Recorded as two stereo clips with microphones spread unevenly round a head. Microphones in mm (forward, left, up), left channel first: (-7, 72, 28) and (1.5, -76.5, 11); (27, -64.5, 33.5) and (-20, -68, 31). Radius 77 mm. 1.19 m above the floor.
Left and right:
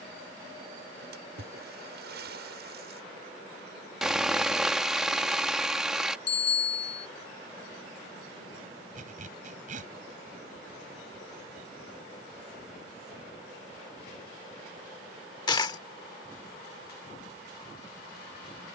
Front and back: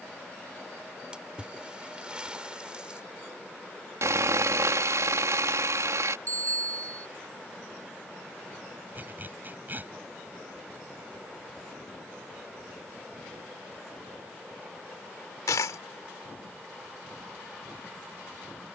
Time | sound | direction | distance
1.1 | a splash | 105° right | ?
4.0 | sawing | 175° right | ?
6.3 | a bicycle bell | 145° left | ?
8.9 | a zipper | 130° right | ?
15.5 | a dropped coin | 30° left | ?